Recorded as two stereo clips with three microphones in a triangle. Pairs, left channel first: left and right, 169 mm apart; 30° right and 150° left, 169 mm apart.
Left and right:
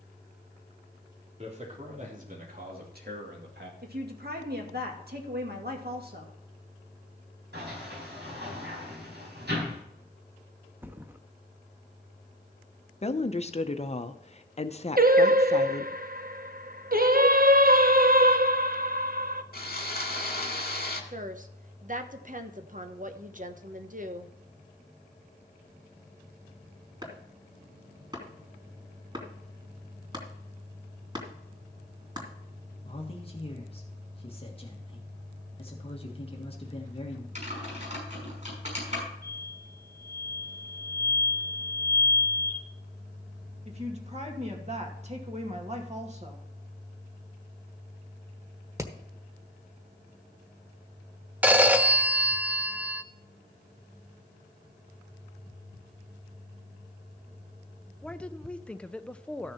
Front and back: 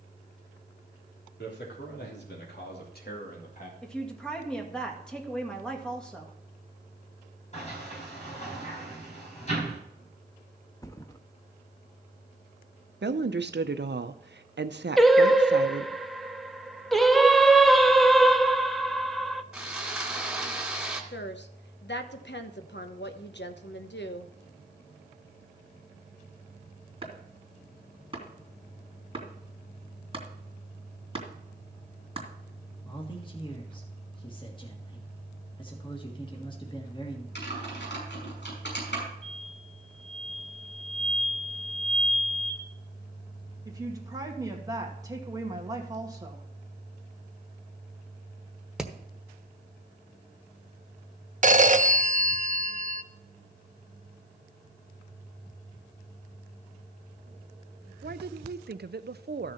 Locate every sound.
1.4 s a man speaking: 40° right, 3.5 m; by 3.7 s 80° right, 2 m
3.8 s a woman speaking: 115° right, 2 m
7.5 s a sliding door: 80° right, 4.5 m
10.8 s a thud: 35° right, 0.7 m
13.0 s a woman speaking: 140° left, 0.8 m
15.0 s singing: 120° right, 0.6 m
19.5 s sawing: 65° left, 1.8 m
21.1 s a woman speaking: 45° right, 1.0 m
27.0 s chopping: 155° right, 2.5 m
32.9 s a man speaking: 30° left, 1.7 m
37.4 s typing on a keyboard: 40° right, 6 m
39.2 s an explosion: 80° right, 5 m
43.6 s a woman speaking: 140° right, 2 m
48.8 s hammering: 130° right, 1.0 m
51.4 s a phone ringing: 170° right, 0.7 m
58.0 s a woman speaking: 175° left, 0.6 m